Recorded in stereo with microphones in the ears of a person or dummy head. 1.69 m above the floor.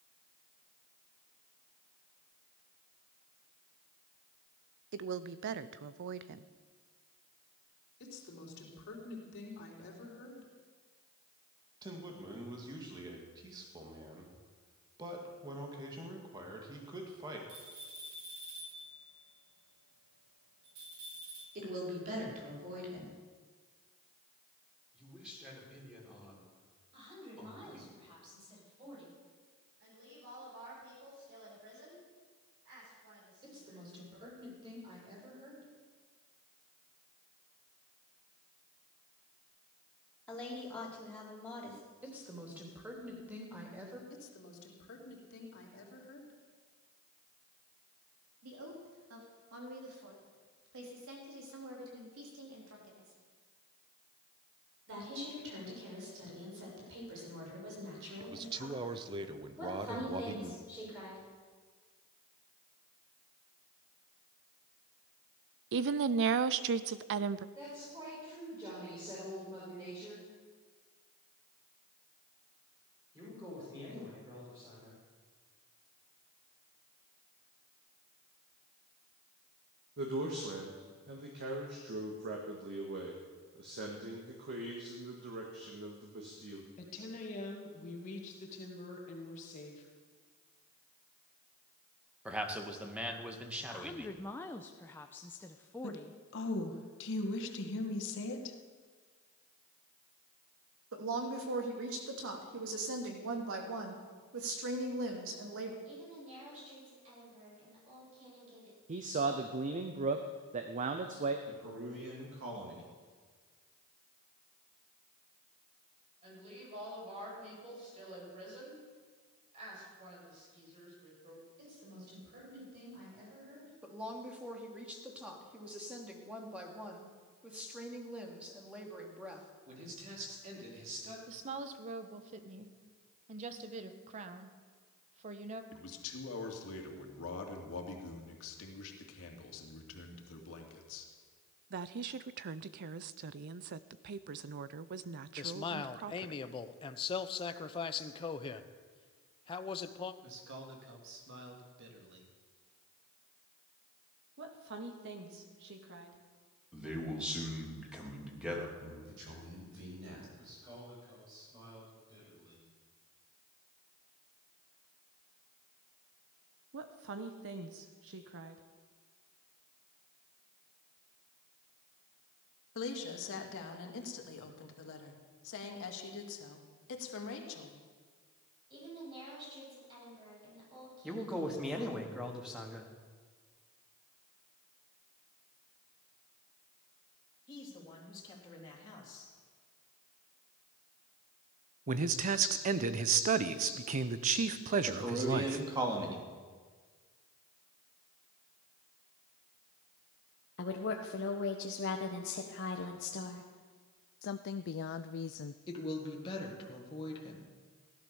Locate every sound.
4.9 s a woman speaking: 65° right (ahead or behind), 0.7 m
8.0 s a woman speaking: 65° left (ahead or behind), 3.5 m
11.8 s a man speaking: 25° right (ahead or behind), 2.5 m
17.5 s a bell: 55° right (ahead or behind), 2.5 m
21.6 s a woman speaking: 45° right (ahead or behind), 5.5 m
24.9 s a man speaking: 5° right (ahead or behind), 5 m
26.9 s a woman speaking: 30° right (ahead or behind), 7 m
29.8 s a woman speaking: 75° right (ahead or behind), 6.5 m
33.4 s a woman speaking: 25° right (ahead or behind), 6.5 m
40.3 s a woman speaking: 10° left (ahead or behind), 4.5 m
42.0 s a woman speaking: 10° right (ahead or behind), 3 m
44.1 s a woman speaking: 70° left (ahead or behind), 3.5 m
48.4 s a woman speaking: 80° right, 4 m
54.9 s a woman speaking: 70° right (ahead or behind), 6.5 m
58.2 s a man speaking: 25° right (ahead or behind), 1.0 m
59.6 s a woman speaking: 10° right (ahead or behind), 5.5 m
65.7 s a woman speaking: 70° right (ahead or behind), 0.5 m
67.5 s a woman speaking: 20° right (ahead or behind), 5 m
73.1 s a man speaking: 20° right (ahead or behind), 6 m
80.0 s a man speaking: 55° right (ahead or behind), 1.9 m
86.8 s a woman speaking: 40° left (ahead or behind), 2.5 m
92.2 s a man speaking: 10° right (ahead or behind), 1.9 m
93.7 s a woman speaking: 10° left (ahead or behind), 0.8 m
95.8 s a woman speaking: 65° left (ahead or behind), 2 m
100.9 s a woman speaking: 75° right (ahead or behind), 3 m
105.8 s a woman speaking: 40° right (ahead or behind), 9.5 m
108.9 s a man speaking: 40° right (ahead or behind), 0.8 m
111.5 s a man speaking: 65° right (ahead or behind), 2.5 m
116.2 s a woman speaking: 35° right (ahead or behind), 8.5 m
121.6 s a woman speaking: 60° right (ahead or behind), 7 m
123.8 s a woman speaking: 5° right (ahead or behind), 3 m
129.7 s a man speaking: 40° right (ahead or behind), 4.5 m
131.3 s a woman speaking: 40° right (ahead or behind), 1.3 m
135.7 s a man speaking: 75° left (ahead or behind), 2.5 m
141.7 s a woman speaking: 55° right (ahead or behind), 0.6 m
145.4 s a man speaking: 25° left (ahead or behind), 0.9 m
150.2 s a man speaking: 65° right (ahead or behind), 3 m
154.4 s a woman speaking: 65° right (ahead or behind), 2.5 m
156.7 s a man speaking: 5° right (ahead or behind), 3 m
158.8 s a man speaking: 75° right (ahead or behind), 7 m
160.4 s a man speaking: 25° right (ahead or behind), 9 m
166.7 s a woman speaking: 70° right (ahead or behind), 1.0 m
172.8 s a woman speaking: 70° left (ahead or behind), 2.5 m
178.7 s a woman speaking: 25° right (ahead or behind), 9 m
181.0 s a man speaking: centre (ahead or behind), 2 m
187.5 s a man speaking: 20° left (ahead or behind), 3.5 m
191.9 s a man speaking: 40° right (ahead or behind), 0.8 m
194.9 s a man speaking: 20° right (ahead or behind), 2.5 m
200.6 s a woman speaking: 60° left (ahead or behind), 1.4 m
204.2 s a woman speaking: 60° left (ahead or behind), 0.5 m
205.7 s a woman speaking: 25° left (ahead or behind), 1.9 m